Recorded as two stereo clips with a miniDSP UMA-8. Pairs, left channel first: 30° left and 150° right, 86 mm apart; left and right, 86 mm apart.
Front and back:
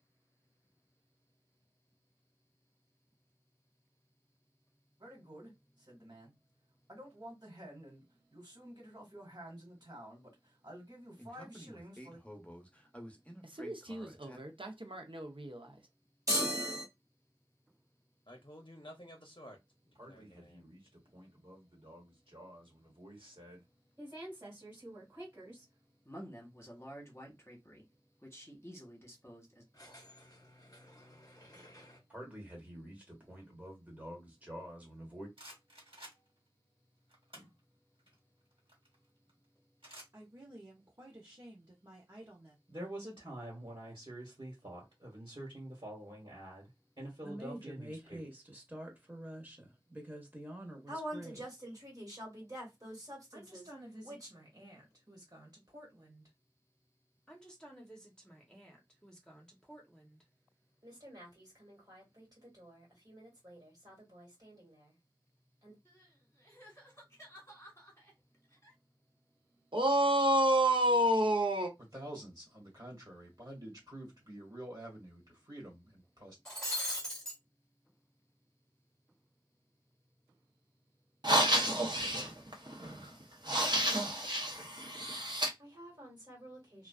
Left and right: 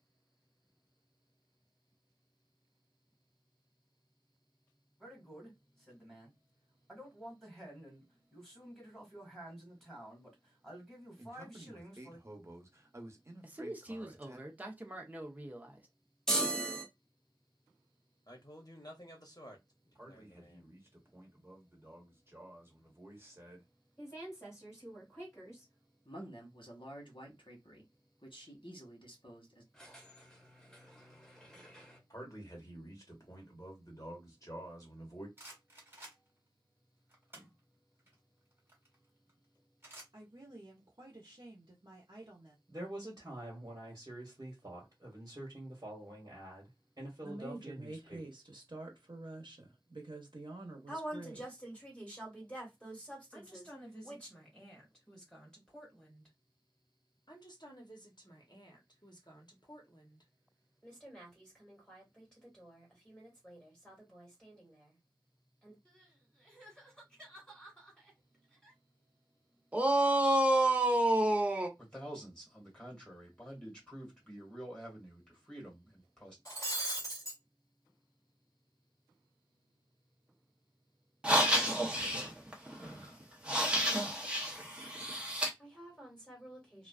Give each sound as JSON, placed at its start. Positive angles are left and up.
{"t": 5.0, "sound": "a man speaking", "azimuth_deg": 175, "distance_m": 1.6}
{"t": 11.2, "sound": "a man speaking", "azimuth_deg": -45, "distance_m": 0.6}
{"t": 13.4, "sound": "a man speaking", "azimuth_deg": -160, "distance_m": 0.6}
{"t": 16.3, "sound": "a chime", "azimuth_deg": 170, "distance_m": 0.9}
{"t": 18.3, "sound": "a man speaking", "azimuth_deg": 50, "distance_m": 0.5}
{"t": 19.9, "sound": "a man speaking", "azimuth_deg": -155, "distance_m": 1.1}
{"t": 24.0, "sound": "a woman speaking", "azimuth_deg": 150, "distance_m": 1.4}
{"t": 26.1, "sound": "a man speaking", "azimuth_deg": 90, "distance_m": 1.0}
{"t": 29.7, "sound": "a squeak", "azimuth_deg": 10, "distance_m": 0.7}
{"t": 32.1, "sound": "a man speaking", "azimuth_deg": 140, "distance_m": 1.1}
{"t": 35.4, "sound": "a rattle", "azimuth_deg": -155, "distance_m": 1.2}
{"t": 40.1, "sound": "a woman speaking", "azimuth_deg": -110, "distance_m": 0.8}
{"t": 42.7, "sound": "a woman speaking", "azimuth_deg": -130, "distance_m": 1.2}
{"t": 47.2, "sound": "a woman speaking", "azimuth_deg": -85, "distance_m": 0.7}
{"t": 50.9, "sound": "a woman speaking", "azimuth_deg": 165, "distance_m": 1.4}
{"t": 53.3, "sound": "a woman speaking", "azimuth_deg": 170, "distance_m": 1.6}
{"t": 57.3, "sound": "a woman speaking", "azimuth_deg": 110, "distance_m": 1.0}
{"t": 60.8, "sound": "a woman speaking", "azimuth_deg": 165, "distance_m": 1.6}
{"t": 65.8, "sound": "crying", "azimuth_deg": 15, "distance_m": 1.1}
{"t": 69.7, "sound": "a shout", "azimuth_deg": -165, "distance_m": 0.6}
{"t": 71.8, "sound": "a man speaking", "azimuth_deg": 170, "distance_m": 1.6}
{"t": 76.5, "sound": "breaking glass", "azimuth_deg": 110, "distance_m": 1.5}
{"t": 81.2, "sound": "breathing", "azimuth_deg": -165, "distance_m": 0.7}
{"t": 85.6, "sound": "a woman speaking", "azimuth_deg": 170, "distance_m": 1.4}